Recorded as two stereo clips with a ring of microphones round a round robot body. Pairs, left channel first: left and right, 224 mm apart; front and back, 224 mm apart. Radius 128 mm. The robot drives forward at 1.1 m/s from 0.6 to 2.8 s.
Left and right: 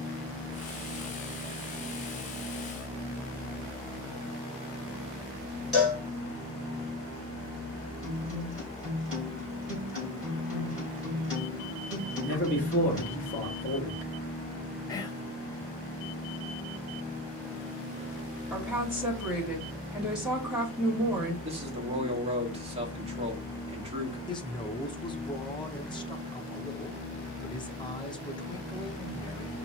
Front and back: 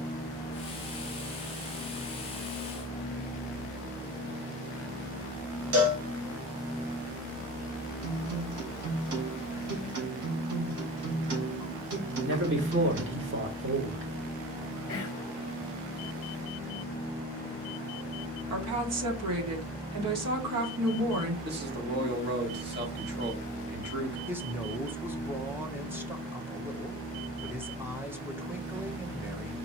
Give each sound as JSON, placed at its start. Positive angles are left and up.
{"t": 5.7, "sound": "a cowbell", "azimuth_deg": 180, "distance_m": 2.5}
{"t": 8.0, "sound": "a guitar", "azimuth_deg": -175, "distance_m": 3.5}
{"t": 12.2, "sound": "a man speaking", "azimuth_deg": 145, "distance_m": 1.8}
{"t": 14.9, "sound": "whispering", "azimuth_deg": 40, "distance_m": 0.8}
{"t": 18.5, "sound": "a woman speaking", "azimuth_deg": -175, "distance_m": 1.8}
{"t": 21.4, "sound": "a man speaking", "azimuth_deg": -150, "distance_m": 1.5}
{"t": 24.3, "sound": "a man speaking", "azimuth_deg": 115, "distance_m": 0.9}